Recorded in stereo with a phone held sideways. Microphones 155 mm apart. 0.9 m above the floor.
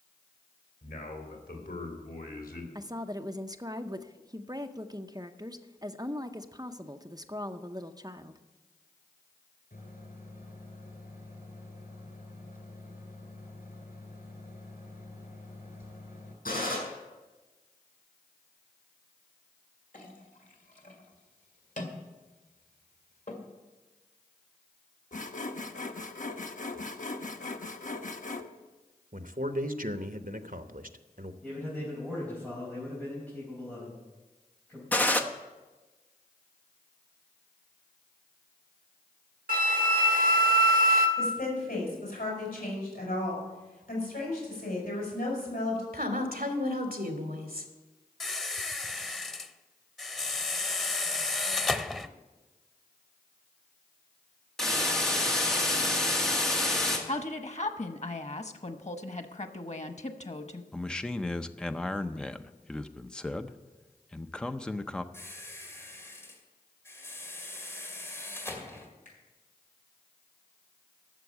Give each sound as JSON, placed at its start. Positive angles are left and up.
{"t": 0.8, "sound": "a man speaking", "side_deg": 85, "distance_m": 3.5}
{"t": 2.8, "sound": "a woman speaking", "side_deg": -25, "distance_m": 0.6}
{"t": 9.7, "sound": "a microwave", "side_deg": 70, "distance_m": 3.0}
{"t": 16.4, "sound": "a gunshot", "side_deg": 70, "distance_m": 6.5}
{"t": 19.9, "sound": "a clink", "side_deg": 55, "distance_m": 2.0}
{"t": 25.1, "sound": "sawing", "side_deg": 55, "distance_m": 0.9}
{"t": 29.1, "sound": "a man speaking", "side_deg": -60, "distance_m": 0.9}
{"t": 31.4, "sound": "a man speaking", "side_deg": 10, "distance_m": 4.5}
{"t": 34.9, "sound": "a gunshot", "side_deg": 10, "distance_m": 0.9}
{"t": 39.5, "sound": "a flute", "side_deg": -65, "distance_m": 1.3}
{"t": 41.2, "sound": "a woman speaking", "side_deg": 80, "distance_m": 5.0}
{"t": 45.9, "sound": "a woman speaking", "side_deg": -70, "distance_m": 2.5}
{"t": 48.2, "sound": "a squeak", "side_deg": 0, "distance_m": 0.7}
{"t": 54.6, "sound": "a hiss", "side_deg": 5, "distance_m": 2.0}
{"t": 57.1, "sound": "a woman speaking", "side_deg": 45, "distance_m": 1.0}
{"t": 60.7, "sound": "a man speaking", "side_deg": 5, "distance_m": 0.6}
{"t": 65.1, "sound": "a squeak", "side_deg": 15, "distance_m": 2.0}
{"t": 69.0, "sound": "a finger snap", "side_deg": 55, "distance_m": 7.0}